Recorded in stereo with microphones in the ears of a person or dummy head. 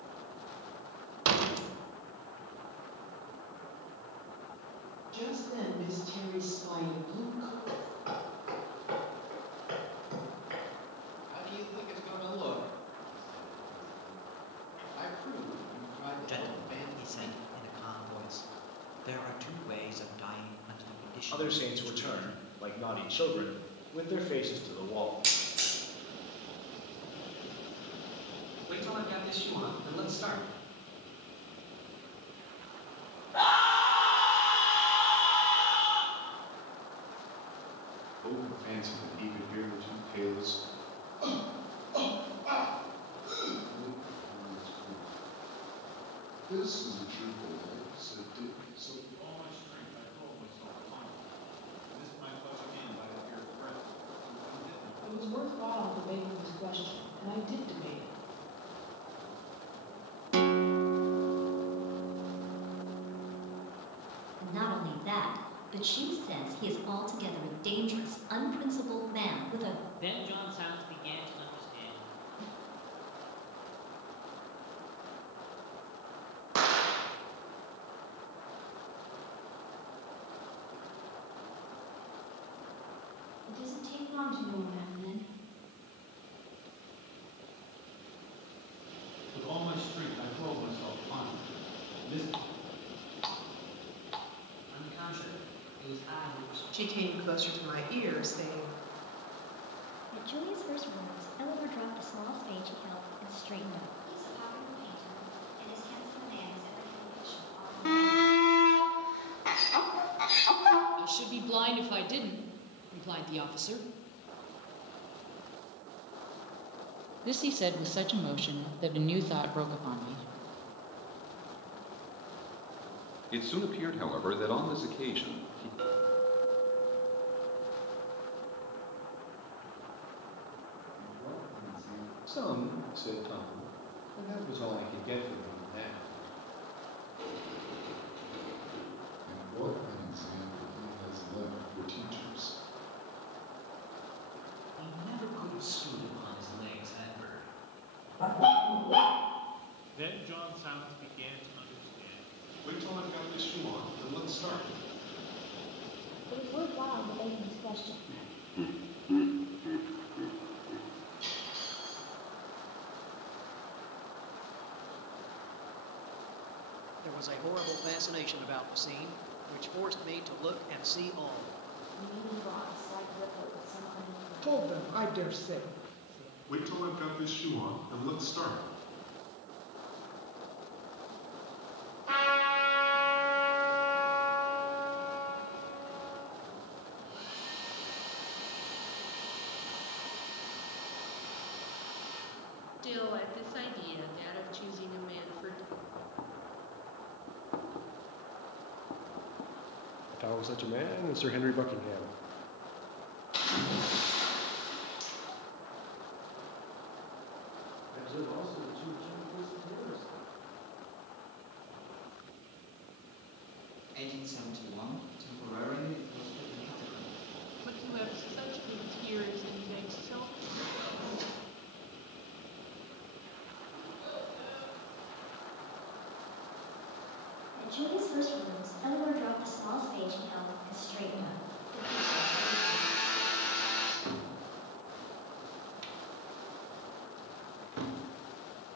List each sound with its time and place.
1.2 s a door slam: 75° right (ahead or behind), 0.7 m
5.1 s a woman speaking: 75° right (ahead or behind), 2.5 m
7.7 s hammering: 40° right (ahead or behind), 3 m
11.3 s a man speaking: 30° left (ahead or behind), 2 m
16.3 s a man speaking: 75° left (ahead or behind), 1.4 m
21.3 s a man speaking: 20° left (ahead or behind), 1.6 m
25.2 s a camera shutter: 60° right (ahead or behind), 2 m
28.7 s a man speaking: 75° right (ahead or behind), 4 m
33.3 s a scream: 10° left (ahead or behind), 1.3 m
38.2 s a man speaking: 65° right (ahead or behind), 4 m
41.2 s a shout: 40° right (ahead or behind), 3.5 m
43.7 s a man speaking: 25° right (ahead or behind), 3.5 m
49.0 s a man speaking: 80° right, 3 m
55.0 s a woman speaking: 15° right (ahead or behind), 4 m
60.3 s a guitar: 70° right (ahead or behind), 1.0 m
64.4 s a woman speaking: 50° right (ahead or behind), 2 m
70.0 s a man speaking: 45° left (ahead or behind), 1.1 m
72.4 s a snare drum: 70° right (ahead or behind), 4.5 m
76.5 s an explosion: 60° right (ahead or behind), 0.6 m
83.5 s a woman speaking: 40° right (ahead or behind), 4.5 m
89.3 s a man speaking: 35° right (ahead or behind), 3.5 m
92.3 s a running tap: centre (ahead or behind), 1.0 m
94.7 s a man speaking: 30° right (ahead or behind), 3 m
96.7 s a woman speaking: 75° right (ahead or behind), 1.2 m
100.1 s a woman speaking: 45° left (ahead or behind), 0.9 m
104.0 s a woman speaking: 45° right (ahead or behind), 4 m
107.8 s a shout: 45° left (ahead or behind), 0.8 m
111.0 s a woman speaking: 40° right (ahead or behind), 0.7 m
117.2 s a woman speaking: 30° right (ahead or behind), 0.6 m
123.3 s a man speaking: 5° left (ahead or behind), 1.0 m
125.8 s a clink: 80° right, 1.7 m
130.9 s a man speaking: 40° right (ahead or behind), 2.5 m
132.3 s a man speaking: 20° left (ahead or behind), 1.8 m
137.2 s a sliding door: 35° right (ahead or behind), 2.5 m
139.3 s a man speaking: 40° right (ahead or behind), 2.5 m
144.8 s a man speaking: 65° right (ahead or behind), 2 m
148.2 s a dog barking: 35° left (ahead or behind), 1.2 m
150.0 s a man speaking: 15° right (ahead or behind), 0.7 m
152.6 s a man speaking: 25° right (ahead or behind), 2.5 m
156.3 s a woman speaking: 30° left (ahead or behind), 0.9 m
158.1 s laughter: 10° left (ahead or behind), 0.6 m
161.2 s cutlery clinking: 35° right (ahead or behind), 4 m
167.0 s a man speaking: 80° right, 0.6 m
172.0 s a woman speaking: 40° left (ahead or behind), 1.1 m
174.4 s a woman speaking: 30° right (ahead or behind), 1.0 m
176.5 s a man speaking: 75° left (ahead or behind), 2.5 m
182.1 s a trumpet: 30° right (ahead or behind), 2.5 m
187.0 s a hair dryer: 70° right (ahead or behind), 2.5 m
192.8 s a woman speaking: 60° left (ahead or behind), 1.4 m
195.7 s knocking: 50° left (ahead or behind), 0.8 m
200.1 s a man speaking: 40° left (ahead or behind), 0.6 m
203.3 s a splash: 30° left (ahead or behind), 2.5 m
207.9 s a man speaking: 35° right (ahead or behind), 3.5 m
213.9 s a man speaking: 50° right (ahead or behind), 3 m
217.6 s a woman speaking: 75° right (ahead or behind), 0.9 m
220.4 s a zipper: 65° right (ahead or behind), 1.8 m
223.7 s a child speaking: 75° right (ahead or behind), 2.5 m
227.6 s a woman speaking: 85° right, 4 m
231.7 s a blender: 10° left (ahead or behind), 0.8 m
234.1 s a cupboard door: 65° right (ahead or behind), 0.7 m